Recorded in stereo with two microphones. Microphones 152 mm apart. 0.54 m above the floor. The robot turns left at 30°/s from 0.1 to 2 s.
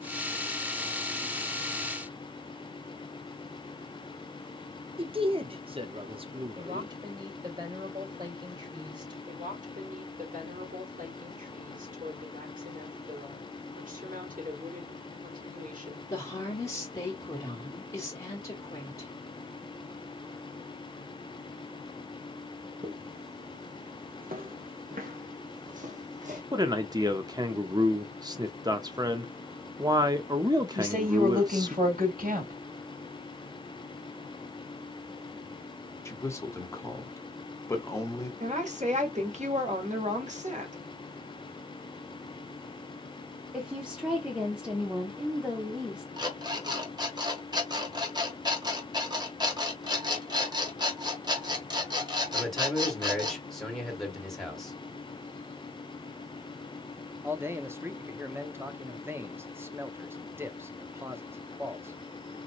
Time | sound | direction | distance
5.0 | a man speaking | 35° right (ahead or behind) | 0.9 m
6.5 | a woman speaking | 30° right (ahead or behind) | 3 m
9.3 | a woman speaking | 60° right (ahead or behind) | 2 m
16.1 | a woman speaking | 20° left (ahead or behind) | 1.5 m
22.8 | footsteps | 30° right (ahead or behind) | 1.1 m
26.5 | a man speaking | 25° right (ahead or behind) | 0.7 m
30.8 | a woman speaking | 60° right (ahead or behind) | 2.5 m
36.0 | a man speaking | 20° left (ahead or behind) | 1.1 m
38.4 | a woman speaking | 50° right (ahead or behind) | 1.4 m
43.5 | a woman speaking | 5° right (ahead or behind) | 1.0 m
46.2 | an alarm clock | 25° right (ahead or behind) | 1.4 m
52.3 | a man speaking | centre (ahead or behind) | 1.9 m
57.2 | a man speaking | 15° right (ahead or behind) | 0.6 m